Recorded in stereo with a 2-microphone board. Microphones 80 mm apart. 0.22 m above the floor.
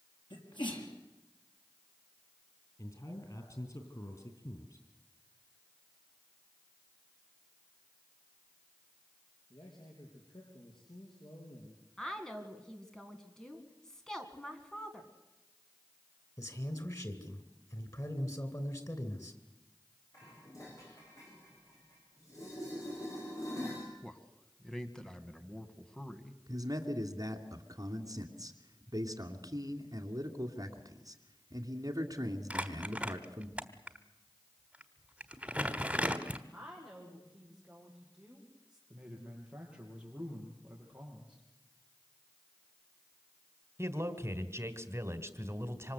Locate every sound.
0.3 s a sneeze: 75° left (ahead or behind), 5.5 m
2.8 s a man speaking: 50° left (ahead or behind), 4 m
9.5 s a man speaking: 70° left (ahead or behind), 4.5 m
12.0 s a woman speaking: 5° left (ahead or behind), 2.5 m
16.4 s a man speaking: 45° left (ahead or behind), 3 m
20.1 s dishes clattering: 40° left (ahead or behind), 8.5 m
24.0 s a man speaking: 10° left (ahead or behind), 1.6 m
26.5 s a man speaking: 45° right (ahead or behind), 2.5 m
32.5 s crumpling: 15° right (ahead or behind), 1.4 m
36.5 s a woman speaking: 5° right (ahead or behind), 9.5 m
38.9 s a man speaking: 15° right (ahead or behind), 5.5 m
43.8 s a man speaking: 35° right (ahead or behind), 1.7 m